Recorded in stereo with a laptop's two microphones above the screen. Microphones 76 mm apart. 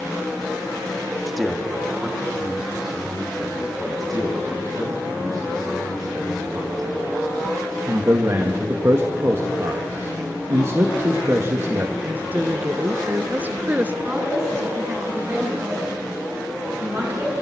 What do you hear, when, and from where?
1.3 s a man speaking: centre (ahead or behind), 1.9 m; by 3.9 s 15° right (ahead or behind), 4 m
4.0 s a man speaking: 50° right (ahead or behind), 6.5 m
7.9 s a man speaking: 35° right (ahead or behind), 1.0 m
12.0 s a woman speaking: 20° right (ahead or behind), 0.9 m
14.0 s a woman speaking: 30° right (ahead or behind), 7.5 m